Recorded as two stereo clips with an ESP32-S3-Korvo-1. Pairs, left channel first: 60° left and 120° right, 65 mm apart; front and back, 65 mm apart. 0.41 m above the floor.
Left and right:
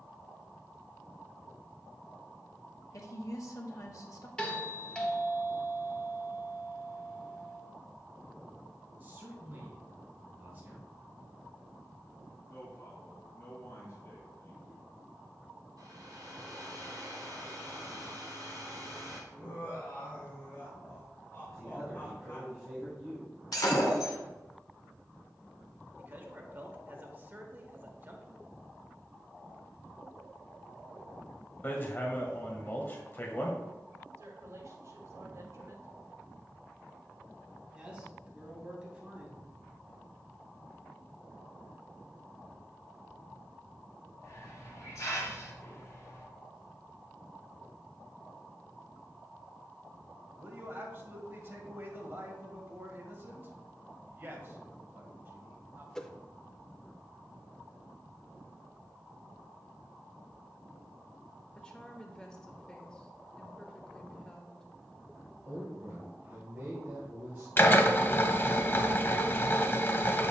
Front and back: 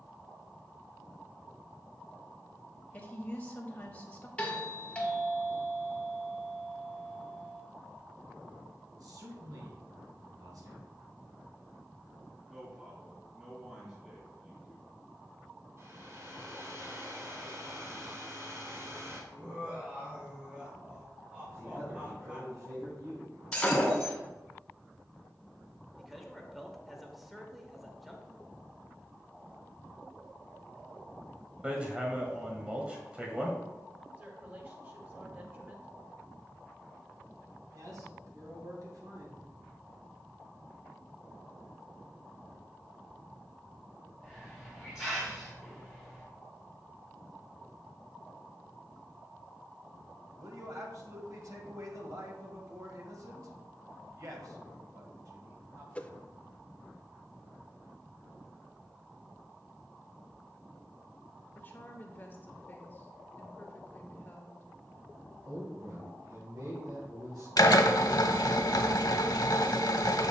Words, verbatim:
Yet he used sometimes to stop. Certainly, Oscar. No, Pablo. No wine today, thank you. Incredible favorite beauty. Because you are built as absurdly as a gentleman. Sledgehammer on mulch. Take one. Certain relationships are detrimental. Yes, we're all working fine. Will you absolutely take away the life of a poor innocent? Yes, Palucci. A charm invests a face, imperfectly beheld. Old one, I made that voice.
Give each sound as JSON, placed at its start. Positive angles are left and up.
{"t": 2.9, "sound": "a woman speaking", "azimuth_deg": 65, "distance_m": 1.7}
{"t": 4.4, "sound": "a doorbell", "azimuth_deg": 20, "distance_m": 1.3}
{"t": 9.0, "sound": "a man speaking", "azimuth_deg": 180, "distance_m": 3.0}
{"t": 12.5, "sound": "a man speaking", "azimuth_deg": 100, "distance_m": 3.0}
{"t": 15.8, "sound": "a hair dryer", "azimuth_deg": -135, "distance_m": 3.5}
{"t": 19.3, "sound": "laughter", "azimuth_deg": 110, "distance_m": 3.0}
{"t": 21.4, "sound": "a man speaking", "azimuth_deg": 155, "distance_m": 3.0}
{"t": 23.5, "sound": "breaking glass", "azimuth_deg": 75, "distance_m": 2.5}
{"t": 26.0, "sound": "a man speaking", "azimuth_deg": -90, "distance_m": 1.1}
{"t": 31.6, "sound": "hammering", "azimuth_deg": 110, "distance_m": 1.5}
{"t": 34.2, "sound": "a woman speaking", "azimuth_deg": -130, "distance_m": 2.0}
{"t": 37.7, "sound": "a man speaking", "azimuth_deg": 170, "distance_m": 3.0}
{"t": 44.2, "sound": "a hiss", "azimuth_deg": 105, "distance_m": 3.5}
{"t": 50.4, "sound": "a man speaking", "azimuth_deg": -170, "distance_m": 1.9}
{"t": 56.0, "sound": "a whoosh", "azimuth_deg": -5, "distance_m": 0.5}
{"t": 61.5, "sound": "a woman speaking", "azimuth_deg": 0, "distance_m": 1.2}
{"t": 65.5, "sound": "a man speaking", "azimuth_deg": -175, "distance_m": 2.5}
{"t": 67.6, "sound": "a drill", "azimuth_deg": 5, "distance_m": 0.7}